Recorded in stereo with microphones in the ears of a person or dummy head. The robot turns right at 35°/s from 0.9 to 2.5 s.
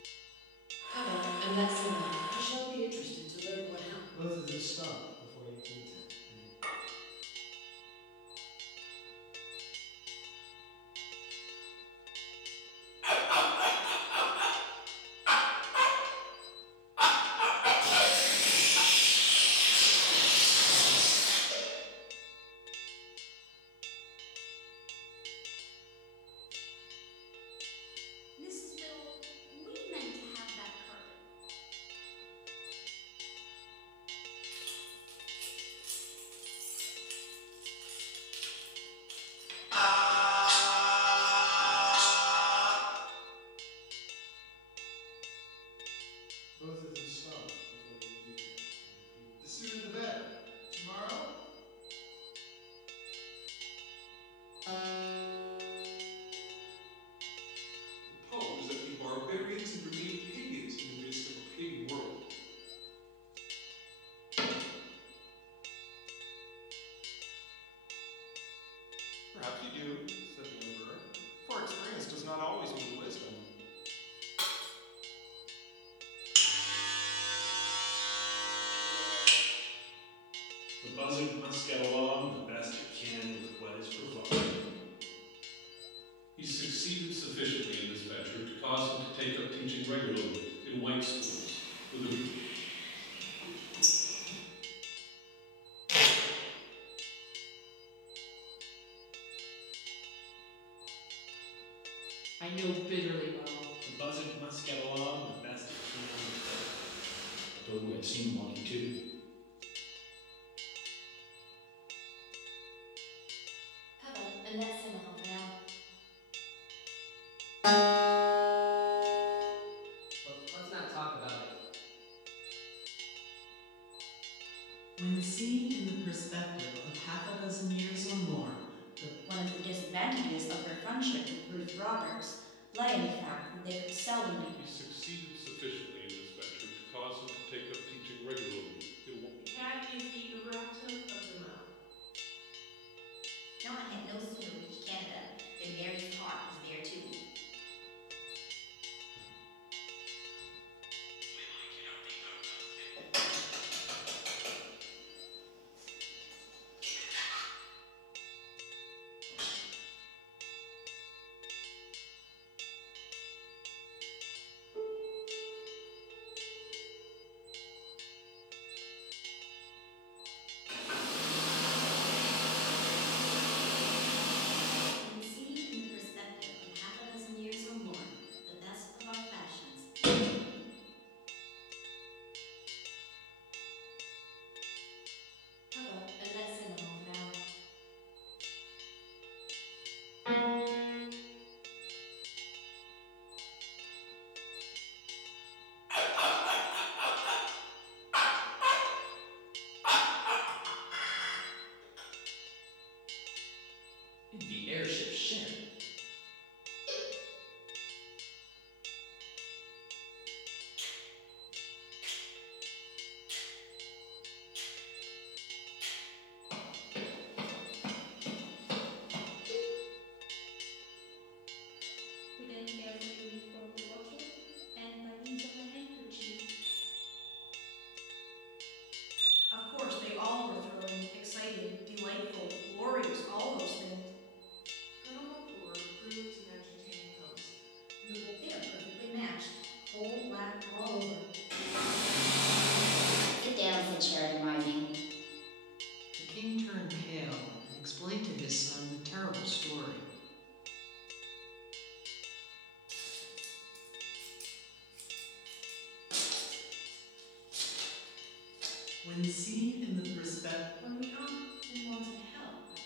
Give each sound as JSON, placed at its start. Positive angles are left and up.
{"t": 0.9, "sound": "a woman speaking", "azimuth_deg": -70, "distance_m": 0.7}
{"t": 2.3, "sound": "a man speaking", "side_deg": 35, "distance_m": 1.0}
{"t": 4.1, "sound": "a man speaking", "side_deg": 65, "distance_m": 1.9}
{"t": 6.6, "sound": "a clink", "side_deg": -85, "distance_m": 1.1}
{"t": 13.0, "sound": "a dog barking", "side_deg": 30, "distance_m": 1.0}
{"t": 17.8, "sound": "tearing paper", "side_deg": 30, "distance_m": 0.5}
{"t": 21.5, "sound": "a cowbell", "side_deg": -20, "distance_m": 0.8}
{"t": 28.4, "sound": "a woman speaking", "side_deg": 15, "distance_m": 0.6}
{"t": 34.5, "sound": "keys jangling", "side_deg": -75, "distance_m": 0.6}
{"t": 39.7, "sound": "singing", "side_deg": 20, "distance_m": 1.2}
{"t": 46.6, "sound": "a man speaking", "side_deg": 75, "distance_m": 1.0}
{"t": 49.4, "sound": "a woman speaking", "side_deg": 55, "distance_m": 1.8}
{"t": 54.7, "sound": "a guitar", "side_deg": 60, "distance_m": 1.2}
{"t": 58.1, "sound": "a man speaking", "side_deg": -70, "distance_m": 1.0}
{"t": 64.4, "sound": "a cupboard door", "side_deg": 35, "distance_m": 0.6}
{"t": 69.3, "sound": "a man speaking", "side_deg": 75, "distance_m": 0.7}
{"t": 74.4, "sound": "breaking glass", "side_deg": 20, "distance_m": 0.9}
{"t": 76.3, "sound": "a buzzer", "side_deg": -65, "distance_m": 0.7}
{"t": 80.8, "sound": "a man speaking", "side_deg": -10, "distance_m": 1.3}
{"t": 84.3, "sound": "a thud", "side_deg": -15, "distance_m": 0.8}
{"t": 86.4, "sound": "a man speaking", "side_deg": 55, "distance_m": 1.3}
{"t": 91.2, "sound": "a bird", "side_deg": -25, "distance_m": 1.1}
{"t": 95.9, "sound": "tape being pulled", "side_deg": 45, "distance_m": 0.6}
{"t": 102.4, "sound": "a woman speaking", "side_deg": 40, "distance_m": 0.8}
{"t": 103.8, "sound": "a man speaking", "side_deg": 35, "distance_m": 0.7}
{"t": 105.7, "sound": "breathing", "side_deg": -50, "distance_m": 0.8}
{"t": 107.6, "sound": "a man speaking", "side_deg": 35, "distance_m": 0.9}
{"t": 114.0, "sound": "a woman speaking", "side_deg": 0, "distance_m": 1.2}
{"t": 117.6, "sound": "a guitar", "side_deg": 40, "distance_m": 1.4}
{"t": 120.2, "sound": "a man speaking", "side_deg": 20, "distance_m": 1.7}
{"t": 125.0, "sound": "a woman speaking", "side_deg": 0, "distance_m": 1.9}
{"t": 129.3, "sound": "a woman speaking", "side_deg": -20, "distance_m": 0.6}
{"t": 134.6, "sound": "a man speaking", "side_deg": -10, "distance_m": 0.5}
{"t": 139.4, "sound": "a woman speaking", "side_deg": 5, "distance_m": 1.5}
{"t": 143.6, "sound": "a woman speaking", "side_deg": 50, "distance_m": 0.9}
{"t": 148.1, "sound": "a whoosh", "side_deg": -75, "distance_m": 1.0}
{"t": 151.3, "sound": "whispering", "side_deg": 65, "distance_m": 0.8}
{"t": 153.0, "sound": "a crack", "side_deg": -30, "distance_m": 1.1}
{"t": 159.3, "sound": "a whoosh", "side_deg": 0, "distance_m": 1.0}
{"t": 164.7, "sound": "a piano", "side_deg": -15, "distance_m": 0.6}
{"t": 170.7, "sound": "a hair dryer", "side_deg": 0, "distance_m": 1.9}
{"t": 175.0, "sound": "a woman speaking", "side_deg": 60, "distance_m": 1.1}
{"t": 180.0, "sound": "a thud", "side_deg": -60, "distance_m": 1.2}
{"t": 185.7, "sound": "a woman speaking", "side_deg": 45, "distance_m": 1.1}
{"t": 190.2, "sound": "a piano", "side_deg": 5, "distance_m": 1.7}
{"t": 195.9, "sound": "a dog barking", "side_deg": 10, "distance_m": 1.2}
{"t": 200.5, "sound": "a clink", "side_deg": 75, "distance_m": 1.0}
{"t": 204.3, "sound": "a man speaking", "side_deg": -35, "distance_m": 0.6}
{"t": 206.9, "sound": "a cowbell", "side_deg": -30, "distance_m": 1.0}
{"t": 210.8, "sound": "a finger snap", "side_deg": -25, "distance_m": 0.7}
{"t": 216.5, "sound": "running footsteps", "side_deg": 45, "distance_m": 1.6}
{"t": 219.5, "sound": "a cowbell", "side_deg": 25, "distance_m": 1.1}
{"t": 222.4, "sound": "a woman speaking", "side_deg": 35, "distance_m": 0.7}
{"t": 226.6, "sound": "a chime", "side_deg": 40, "distance_m": 1.2}
{"t": 229.5, "sound": "a woman speaking", "side_deg": -65, "distance_m": 1.0}
{"t": 235.0, "sound": "a woman speaking", "side_deg": 0, "distance_m": 1.4}
{"t": 238.4, "sound": "a woman speaking", "side_deg": -80, "distance_m": 1.0}
{"t": 241.5, "sound": "a hair dryer", "side_deg": 40, "distance_m": 1.2}
{"t": 243.4, "sound": "a woman speaking", "side_deg": 25, "distance_m": 0.8}
{"t": 246.2, "sound": "a woman speaking", "side_deg": 0, "distance_m": 0.7}
{"t": 252.9, "sound": "scissors", "side_deg": -80, "distance_m": 0.6}
{"t": 259.0, "sound": "a woman speaking", "side_deg": 45, "distance_m": 1.0}
{"t": 260.8, "sound": "a woman speaking", "side_deg": -45, "distance_m": 1.1}